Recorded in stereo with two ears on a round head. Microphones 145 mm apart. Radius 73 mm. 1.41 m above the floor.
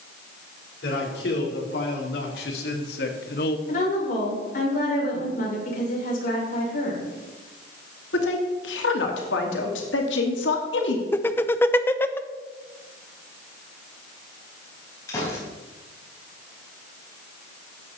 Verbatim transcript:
that I killed a vile, noxious insect, an old... And on the whole, I'm glad I went with Mother because it has gratified her. But I cannot find out that Jane saw any...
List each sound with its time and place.
0.8 s a man speaking: 75° left (ahead or behind), 4.5 m; by 3.6 s 60° left (ahead or behind), 1.2 m
3.7 s a woman speaking: 50° left (ahead or behind), 5.5 m
8.1 s a woman speaking: 85° left, 2 m
11.1 s laughter: 15° left (ahead or behind), 0.7 m
15.1 s a gunshot: 20° left (ahead or behind), 3.5 m